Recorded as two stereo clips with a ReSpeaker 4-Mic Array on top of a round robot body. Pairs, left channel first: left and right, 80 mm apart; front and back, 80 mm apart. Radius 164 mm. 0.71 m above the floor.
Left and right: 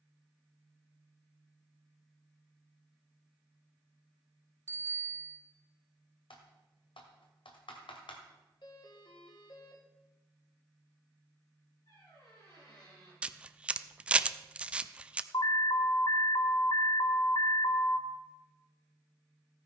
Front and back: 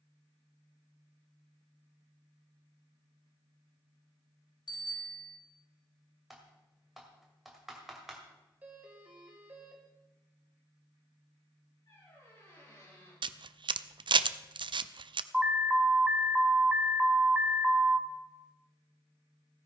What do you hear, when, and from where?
4.7 s a bicycle bell: 25° right, 3.5 m
6.3 s typing on a keyboard: 90° left, 2 m
8.6 s a doorbell: 110° left, 2.5 m
11.9 s a squeak: 50° left, 6.5 m
13.2 s a camera shutter: 165° right, 0.5 m
15.3 s an alarm: 105° left, 1.5 m